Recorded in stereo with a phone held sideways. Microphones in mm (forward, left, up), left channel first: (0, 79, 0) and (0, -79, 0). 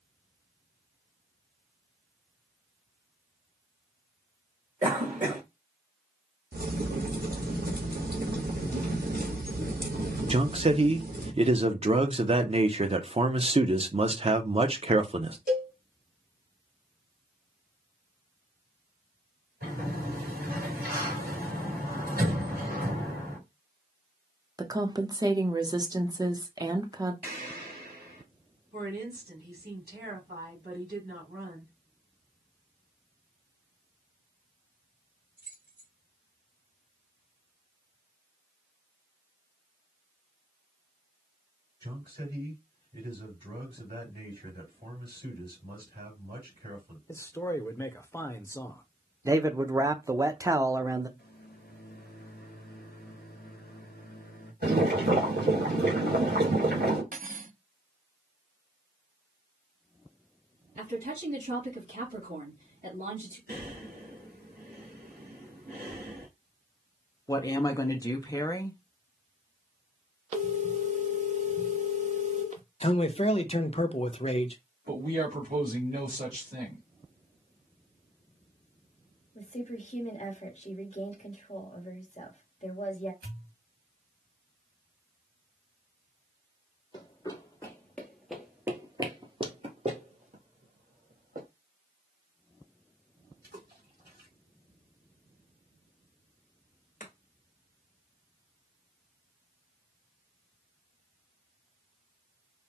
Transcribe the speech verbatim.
Junk, said he, it is of drugs of that nature that pharmaceutists must have much carefulness. The compensating resistances and cut. For an instant he seemed terrified, but he did not run. Junk, said he, it is of drugs of that nature that pharmaceutists must have much carefulness. This story would make a fine song. David would wrap the wet towel around the... After touching the Tropic of Capricorn at longitude... What am I going to do, Perry? Conway fairly turned purple with rage. But we are proposing no such thing. With superhuman effort, she regained control over herself. There was yet...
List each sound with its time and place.
4.8 s a cough: 50° right (ahead or behind), 1.3 m
6.5 s a crack: 80° right, 1.3 m
10.3 s a man speaking: 40° right (ahead or behind), 0.7 m
15.5 s a cowbell: 65° right (ahead or behind), 3.5 m
19.6 s a sliding door: 70° right (ahead or behind), 3.5 m
24.6 s a woman speaking: 25° right (ahead or behind), 0.7 m
27.2 s an explosion: 75° right (ahead or behind), 3 m
28.7 s a woman speaking: 75° right (ahead or behind), 3.5 m
35.4 s keys jangling: 80° right, 3.5 m
41.8 s a man speaking: 70° right (ahead or behind), 3.5 m
47.1 s a man speaking: 15° left (ahead or behind), 0.7 m
49.2 s a man speaking: 20° right (ahead or behind), 0.5 m
51.2 s a microwave: 80° left, 0.9 m
54.6 s boiling: 85° right, 1.8 m
57.1 s cutlery clinking: 55° right (ahead or behind), 0.8 m
60.8 s a woman speaking: 50° right (ahead or behind), 3 m
63.5 s breathing: 70° right (ahead or behind), 2.5 m
67.3 s a woman speaking: 20° left (ahead or behind), 0.5 m
70.3 s a phone ringing: 45° right (ahead or behind), 0.7 m
72.8 s a man speaking: 40° left (ahead or behind), 0.6 m
74.9 s a man speaking: 60° right (ahead or behind), 2.5 m
79.3 s a woman speaking: 45° left (ahead or behind), 1.4 m
83.2 s a pop: 85° right, 1.9 m
86.9 s running footsteps: 30° left (ahead or behind), 1.5 m; by 91.5 s 60° right (ahead or behind), 2 m
93.4 s a splash: 80° right, 3.5 m
97.0 s chopping: 50° left (ahead or behind), 1.3 m